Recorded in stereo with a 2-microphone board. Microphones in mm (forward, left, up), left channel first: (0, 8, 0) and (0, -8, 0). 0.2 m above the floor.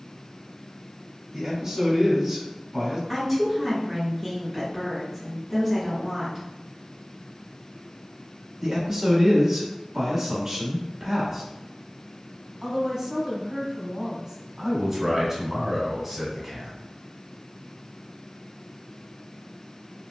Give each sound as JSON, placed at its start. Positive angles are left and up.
{"t": 1.3, "sound": "a man speaking", "side_deg": -25, "distance_m": 1.6}
{"t": 3.1, "sound": "a woman speaking", "side_deg": 5, "distance_m": 1.3}
{"t": 8.6, "sound": "a man speaking", "side_deg": -25, "distance_m": 1.0}
{"t": 12.6, "sound": "a woman speaking", "side_deg": -15, "distance_m": 1.2}
{"t": 14.6, "sound": "a man speaking", "side_deg": -15, "distance_m": 1.3}